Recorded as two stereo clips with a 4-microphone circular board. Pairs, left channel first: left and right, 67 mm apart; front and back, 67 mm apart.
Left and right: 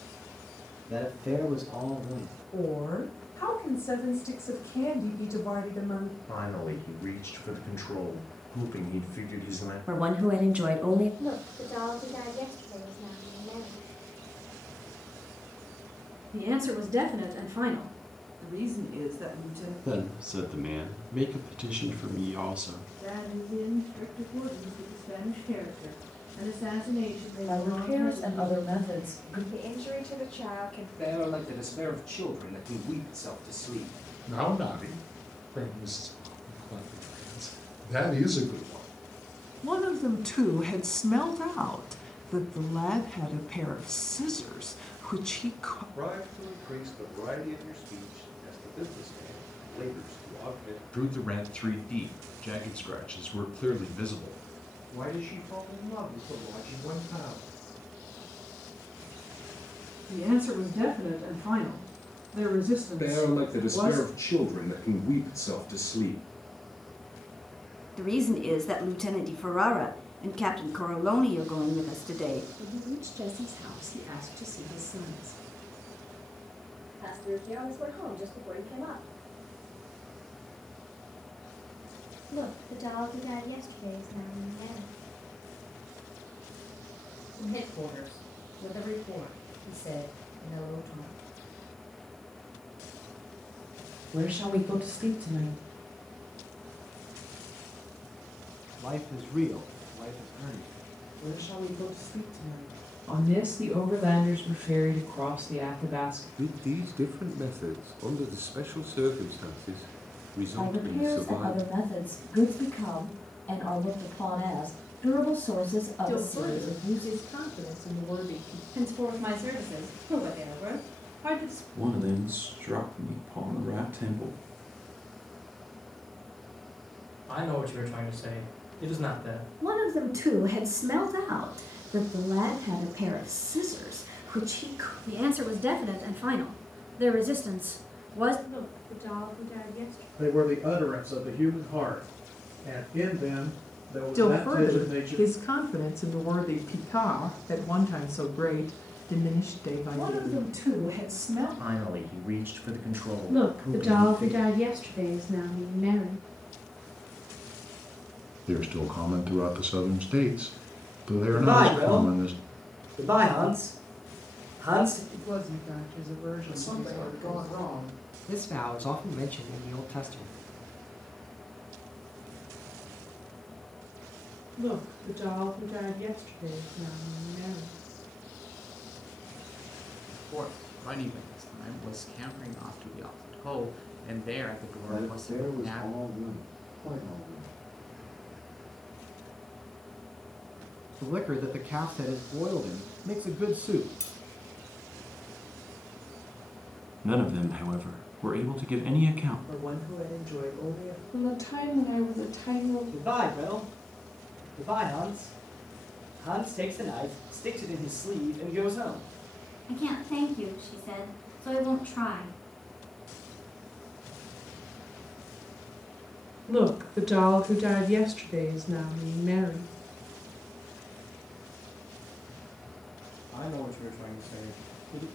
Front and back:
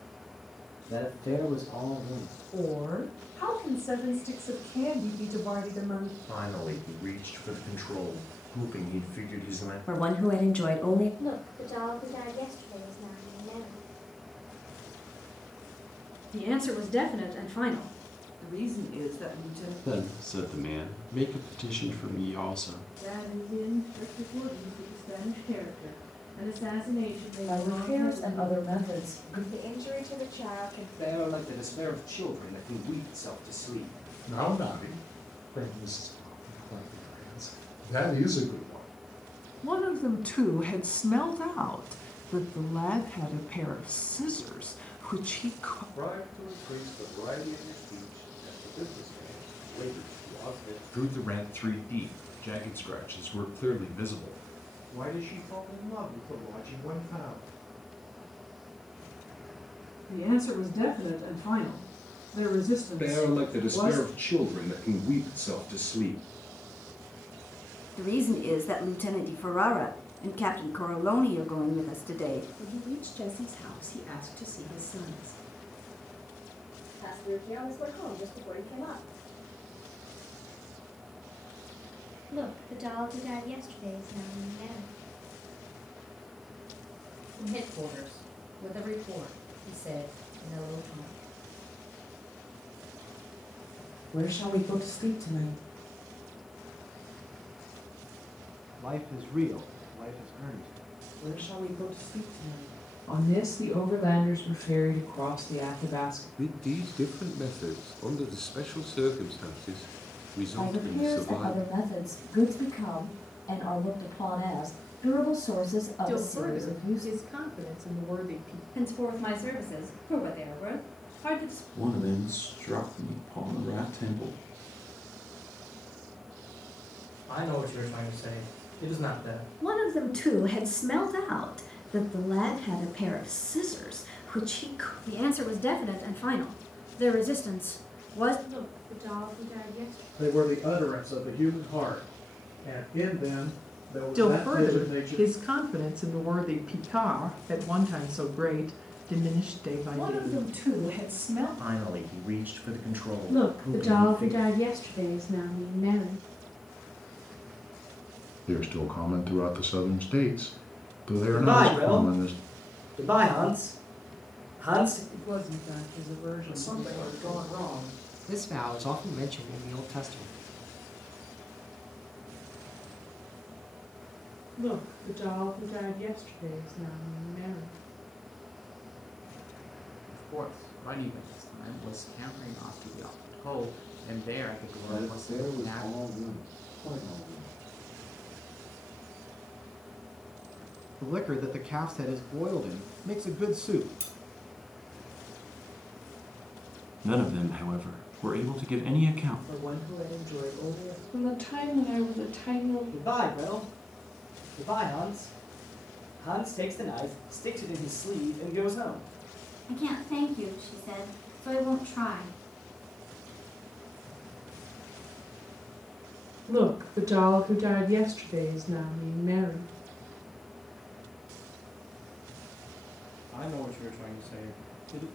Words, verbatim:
That affair was all rumor. Or, how can seven sticks of candy be divided among... Finally, he reached for the control, hoping he'd figured his limit. For one who had enjoyed only... Look, the doll who died yesterday is now being married. The answer was definite and final. The reason is that Lieutenant... Then, said the man, make a petition for me also. That is in strict accordance with the Spanish character. An assassination by repairs and other methods. The injury to the child can... They are like the despair of children that can weep itself to sleep. Now, Nobby, cried Missus That is a good one. One of them, too, had smelled out that the lad had a pair of scissors, which he caught. Tried to increase the variety of your speech as the businessman labored to augment. Truth ran three deep. Jagged scratches were clearly visible. Why did she fall in love with the lodging one pound? The answer was definite and final. Their resistance... They are like the despair was... of children that can weep itself to sleep. The reason is that Lieutenant Di Ferrara and Captain Corleone are going with us today. When he reached Jesse's house, he asked to see his sons. Pastor was on his way home just before he came up. Look, the doll who died yesterday is now in the attic. From headquarters, with a report, he said in a low tone. Where shall we go to sleep tonight? Life is real. Life is earned. Where shall we go to sleep tonight? On this, the overlanders were ferried across the Athabasca. With these different methods, under the special circumstances, By repairs and other methods, goods become, and are looked upon as, durable sources of Still a series further, of uses. His confidence in the worthy henceforth my services, for what they are worth, are to... One of them struck me upon the right temple. I know what you're trying to say. It is not that. One of them, too, had smelled out that the lad had a pair of scissors, which he could... The answer was definite and final. Their resistance was... Look, the doll who died yesterday. They were the utterance of the human heart, and in them there was Still that further, nature. His confidence in the worthy Picard, at one time so great, diminished day by day. One of them, too, had smelled... Finally, he reached for the control. Look, the doll who died yesterday is now being married. They're still common throughout the southern states, though they are not as common as... Goodbye, Hans. Hans? It wasn't that, his aversion. Something was gone wrong. This vow is often mentioned in the Old Testament. Look, the doll who died yesterday is now married. Fourth, one evening, I was scampering off to the Opera Cove, and there at the door was there was all room. The liquor that the calf's head is boiled in makes a good soup. None of them, however, were able to give any account. For one who had enjoyed only from the time when I was a tiny little... Goodbye, Gretel. Goodbye, Hans. Hans takes the knife, sticks it in his sleeve, and goes home. I can't thank you, she said, so I won't try. Look, the doll who died yesterday is now being married. I know what you were trying to say.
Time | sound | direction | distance
0.9 | a man speaking | 15° right | 3.5 m
2.5 | a woman speaking | 55° left | 4.5 m
6.3 | a man speaking | 55° left | 3 m
9.9 | a woman speaking | 45° right | 1.5 m
11.2 | a woman speaking | 25° left | 7 m
16.3 | a woman speaking | 75° right | 2.5 m
18.4 | a woman speaking | 60° right | 1.9 m
19.9 | a man speaking | 55° right | 1.4 m
23.0 | a woman speaking | 25° left | 2 m
27.5 | a woman speaking | 20° left | 7.5 m
29.5 | a woman speaking | 15° left | 6 m
31.0 | a man speaking | 15° left | 6 m
34.3 | a man speaking | straight ahead | 3 m
39.6 | a woman speaking | 25° left | 1.0 m
46.0 | a man speaking | 10° right | 3.5 m
50.9 | a man speaking | 25° left | 1.5 m
54.9 | a man speaking | 25° left | 3 m
60.1 | a woman speaking | 25° right | 6.5 m
63.0 | a man speaking | 60° left | 3.5 m
68.0 | a woman speaking | 10° left | 1.4 m
72.6 | a woman speaking | 60° right | 2.5 m
77.0 | a woman speaking | 25° right | 5 m
82.3 | a woman speaking | 100° left | 3 m
87.4 | a woman speaking | 115° left | 3 m
94.1 | a woman speaking | 25° right | 3.5 m
98.8 | a man speaking | 170° right | 1.1 m
101.2 | a woman speaking | 65° left | 4 m
103.1 | a woman speaking | 30° right | 6 m
106.4 | a man speaking | 80° right | 1.4 m
110.6 | a woman speaking | 30° left | 7 m
116.1 | a woman speaking | 100° left | 2.5 m
118.8 | a woman speaking | 45° right | 3 m
121.8 | a man speaking | 40° right | 3 m
127.3 | a man speaking | 5° left | 5 m
129.6 | a woman speaking | 75° right | 2 m
135.1 | a woman speaking | 45° right | 1.5 m
138.5 | a woman speaking | 125° left | 2.0 m
140.2 | a man speaking | 35° right | 4.5 m
144.2 | a woman speaking | 110° left | 1.7 m
149.9 | a woman speaking | 120° right | 3 m
151.6 | a man speaking | 125° right | 2.0 m
153.3 | a woman speaking | 20° right | 2.5 m
158.5 | a man speaking | 45° right | 1.5 m
161.3 | a man speaking | 125° right | 2.5 m
165.1 | a woman speaking | 15° left | 7 m
166.4 | a woman speaking | 90° left | 3.5 m
168.3 | a man speaking | 80° left | 1.2 m
174.6 | a woman speaking | 40° right | 2.5 m
180.1 | a man speaking | 10° left | 1.6 m
184.9 | a man speaking | 15° right | 5.5 m
191.0 | a man speaking | 120° right | 1.1 m
194.0 | cutlery clinking | 130° left | 1.9 m
197.0 | a man speaking | 130° right | 1.1 m
199.5 | a woman speaking | 15° left | 7 m
201.1 | a woman speaking | 70° left | 3 m
202.9 | a man speaking | 25° right | 3.5 m
209.7 | a woman speaking | 45° left | 2.0 m
216.5 | a woman speaking | 170° right | 1.8 m
223.3 | a man speaking | 70° left | 3.5 m